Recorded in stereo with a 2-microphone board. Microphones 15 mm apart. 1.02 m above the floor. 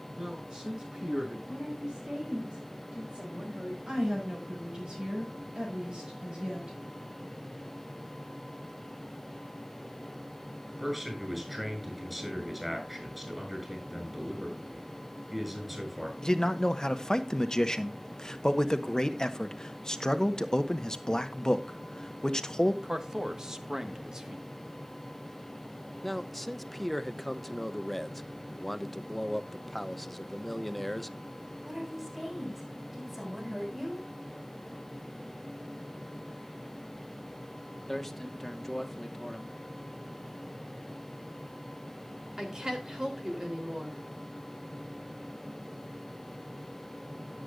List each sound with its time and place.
0.2 s a man speaking: 65° right (ahead or behind), 9.5 m
1.5 s a woman speaking: 80° right, 6 m
3.9 s a woman speaking: 45° right (ahead or behind), 5.5 m
10.7 s a man speaking: 15° right (ahead or behind), 7 m
16.2 s a man speaking: 45° left (ahead or behind), 1.0 m
22.8 s a man speaking: 30° right (ahead or behind), 1.4 m
26.0 s a man speaking: 5° left (ahead or behind), 0.7 m
31.6 s a woman speaking: 25° right (ahead or behind), 8 m
37.9 s a man speaking: 5° left (ahead or behind), 1.3 m
42.4 s a woman speaking: 30° right (ahead or behind), 3.5 m